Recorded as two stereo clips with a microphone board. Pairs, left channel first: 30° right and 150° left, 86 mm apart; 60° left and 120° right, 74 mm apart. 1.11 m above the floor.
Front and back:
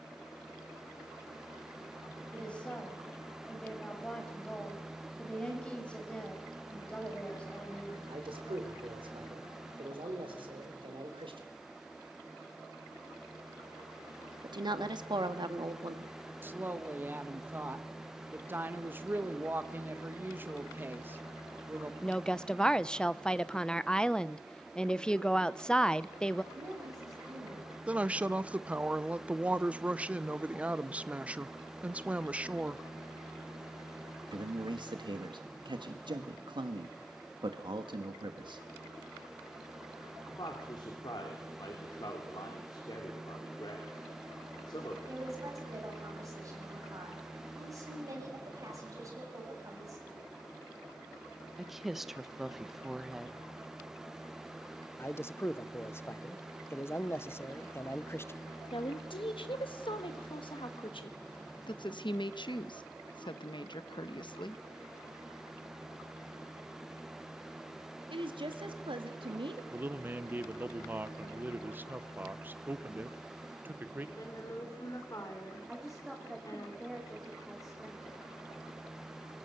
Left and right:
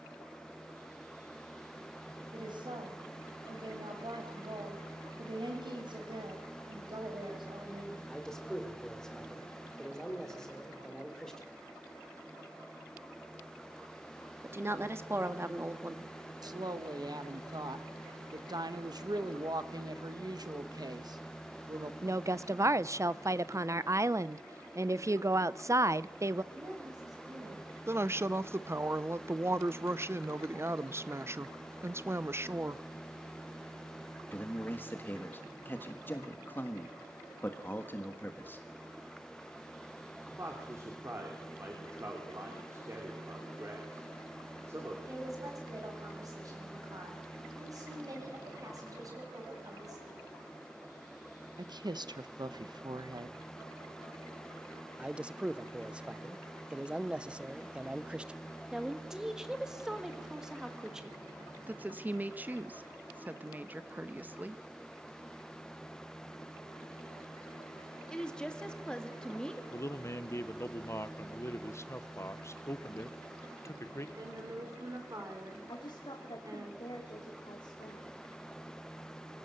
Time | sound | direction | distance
2.3 | a woman speaking | 105° right | 5.5 m
8.1 | a man speaking | 140° left | 4 m
14.4 | a woman speaking | straight behind | 1.5 m
16.4 | a woman speaking | 145° right | 1.3 m
22.0 | a woman speaking | 105° right | 0.7 m
26.5 | a woman speaking | 160° right | 9 m
27.9 | a woman speaking | 145° right | 0.7 m
34.3 | a man speaking | 125° left | 1.5 m
40.3 | a man speaking | 65° right | 3 m
45.1 | a woman speaking | 160° right | 8 m
51.6 | a woman speaking | 125° right | 1.1 m
55.0 | a man speaking | 60° right | 0.7 m
58.7 | a woman speaking | 40° right | 1.5 m
61.7 | a woman speaking | 55° right | 0.9 m
68.1 | a woman speaking | 140° left | 2.5 m
69.7 | a man speaking | 95° left | 1.0 m
74.2 | a woman speaking | 80° right | 3.5 m
75.7 | a woman speaking | 65° left | 2.5 m